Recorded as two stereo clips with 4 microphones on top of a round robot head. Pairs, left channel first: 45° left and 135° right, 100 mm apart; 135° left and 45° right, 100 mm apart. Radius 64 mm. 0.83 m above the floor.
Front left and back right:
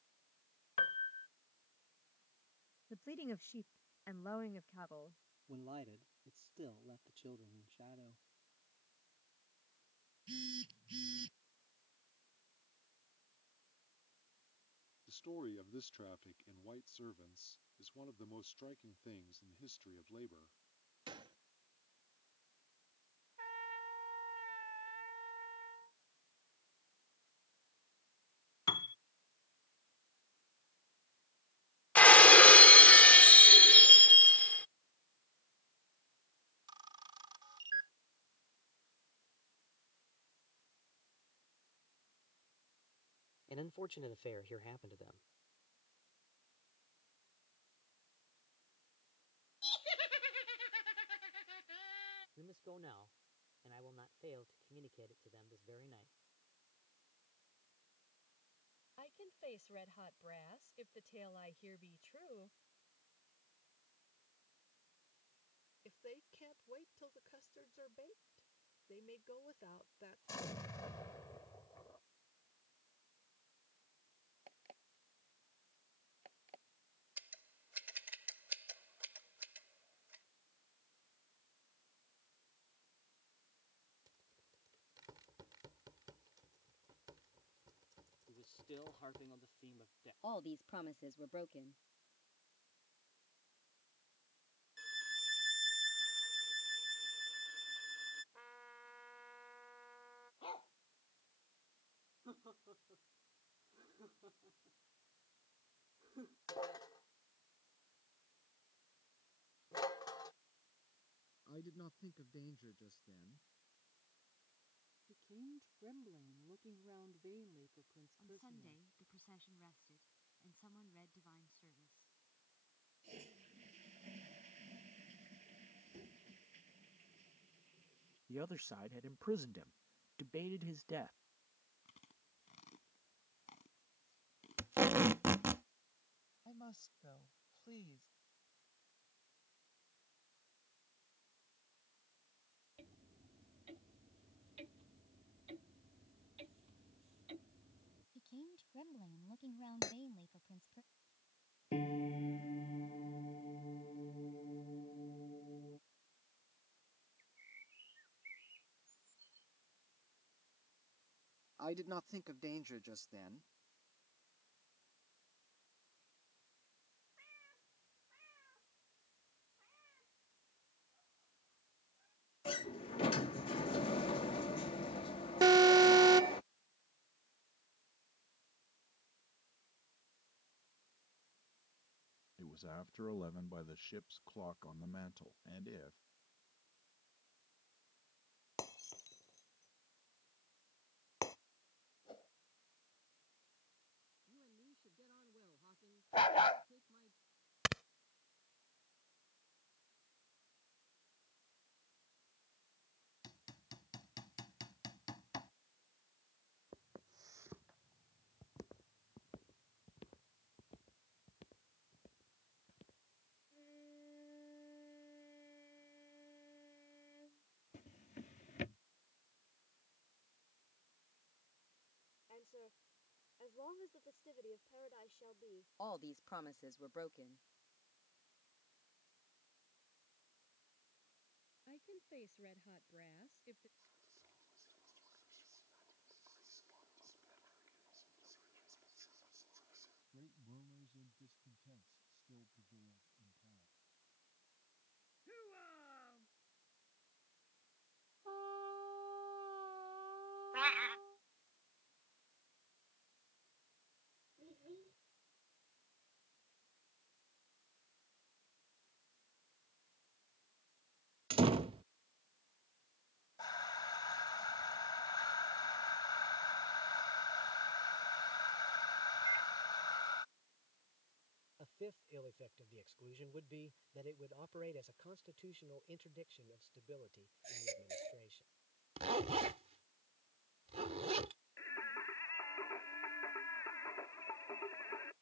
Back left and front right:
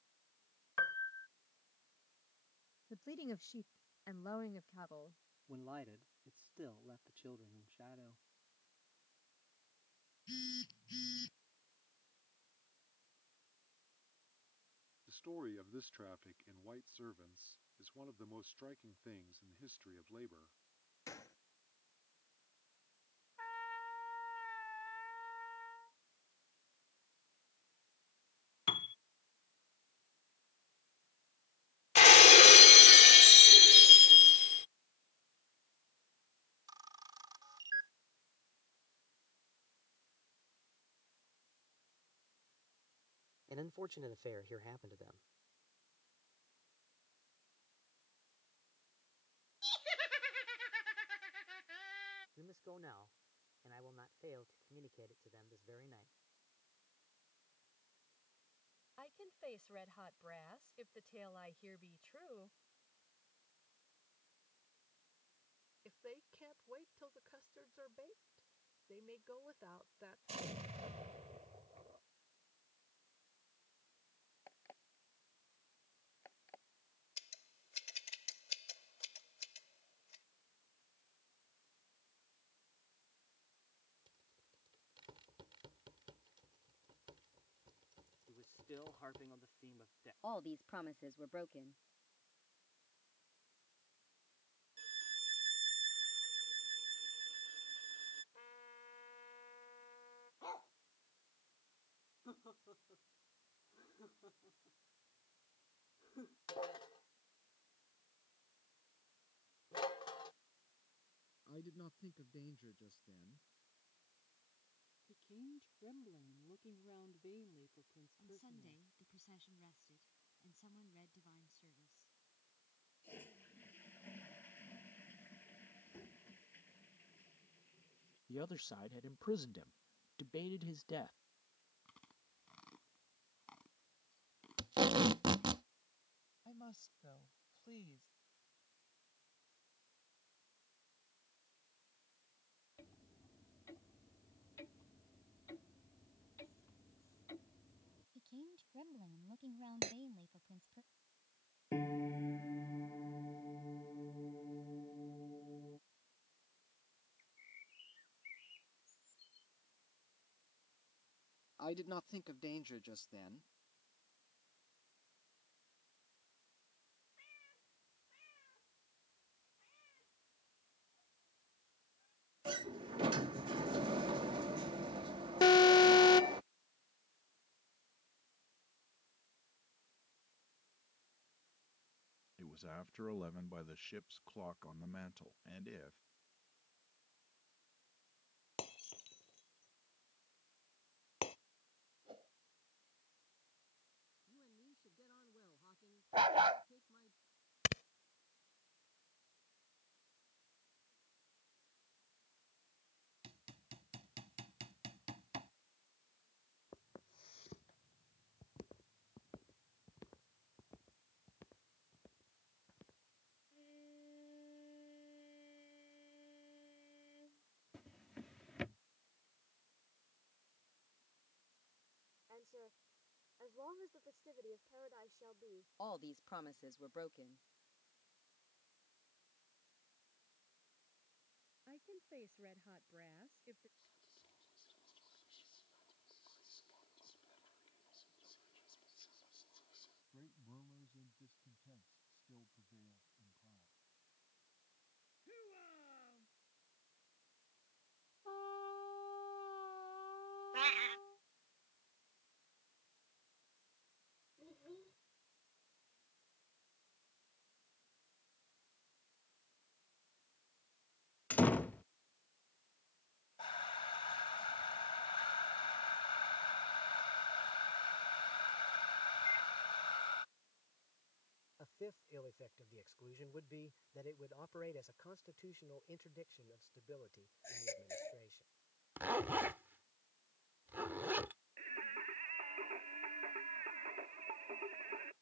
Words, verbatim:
The bleating of sheep and lowing of cattle. When lighted, it still left the children in shadow. The story of this traffic in white servants is one of the most striking things in the history of labor. An unfortunate affair here happened to them. We must go now, and I will not fail to communicate it to them this very night. I can face red-hot brass, if the tale I hear be true. If they can't wait till the custards are baked, they may go without that. He was still harping on the theme of death. All these promises were broken. I did not think of danger just then. He came trembling, looking round vainly for Prince On Percival. Sunday, the procession rested, and someone read divine service. The other side had imprisoned him, debated his death. I must go, please. He came trembling and looking round vainly for Prince Per... I did not think of danger just then. It was after eleven by the ship's clock on the mantel, and if... You and me should get on well, Hawking. Take my... And, sir, as long as the festivity of paradise shall be... All these promises were broken. I can face red-hot brass if the... Great murmurs and discontents still prevailed in Prague. A fifth ill effect of the exclusion would be that it would operate as a constitutional interdiction of stability in the administration.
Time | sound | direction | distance
0.8 | a piano | 70° left | ?
2.9 | a woman speaking | 100° left | ?
5.5 | a man speaking | 120° right | ?
10.3 | a phone buzzing | 175° right | ?
15.1 | a man speaking | 30° left | ?
21.1 | a gunshot | 170° right | ?
23.4 | a trumpet | 145° right | ?
28.7 | a piano | 95° left | ?
31.9 | breaking glass | 120° left | ?
36.7 | a camera shutter | 90° right | ?
43.5 | a man speaking | 5° left | ?
49.6 | laughter | 50° left | ?
52.4 | a man speaking | 100° right | ?
59.0 | a woman speaking | 55° left | ?
65.8 | a woman speaking | 35° left | ?
70.3 | an explosion | 15° right | ?
74.5 | an alarm clock | 155° right | ?
77.2 | scissors | 150° left | ?
84.1 | a rattle | 85° right | ?
88.3 | a man speaking | 70° left | ?
90.2 | a woman speaking | 60° left | ?
94.8 | a violin | 50° right | ?
98.3 | a trumpet | 140° left | ?
100.4 | a dog barking | 80° left | ?
102.2 | laughter | straight behind | ?
106.5 | dishes clattering | 95° left | ?
111.5 | a man speaking | 90° left | ?
115.1 | a woman speaking | 165° left | ?
118.2 | a woman speaking | 115° left | ?
123.0 | a toilet flushing | 150° right | ?
128.3 | a man speaking | 165° left | ?
131.8 | chewing | 55° left | ?
134.6 | tape being pulled | 75° right | ?
136.4 | a woman speaking | 90° left | ?
142.8 | ticking | 160° right | ?
148.2 | a woman speaking | straight ahead | ?
149.8 | breaking glass | 15° right | ?
151.7 | a piano | 70° left | ?
157.2 | a bird | 155° left | ?
161.6 | a man speaking | 170° left | ?
167.2 | a cat meowing | 155° left | ?
172.4 | a sliding door | straight ahead | ?
175.4 | an alarm | 175° left | ?
182.4 | a man speaking | 50° left | ?
188.6 | breaking glass | 100° left | ?
192.1 | a whoosh | 5° right | ?
194.3 | a man speaking | 175° right | ?
196.1 | a dog barking | straight ahead | ?
197.7 | snoring | 135° left | ?
203.2 | hammering | 10° right | ?
206.7 | footsteps | 170° right | ?
213.5 | a violin | 110° left | ?
217.7 | a drawer | 50° left | ?
222.3 | a woman speaking | 15° left | ?
225.8 | a woman speaking | 90° left | ?
231.7 | a woman speaking | 25° left | ?
233.8 | whispering | 165° left | ?
240.1 | a man speaking | 150° right | ?
245.3 | a shout | 120° left | ?
248.2 | a trumpet | straight behind | ?
250.5 | a cat meowing | 60° right | ?
254.4 | a child speaking | 140° right | ?
261.3 | a door slam | 150° right | ?
263.4 | breathing | 95° left | ?
269.2 | a microwave | straight behind | ?
271.6 | a man speaking | 165° right | ?
277.4 | a baby crying | 155° right | ?
279.0 | a zipper | 115° right | ?
281.6 | singing | 20° right | ?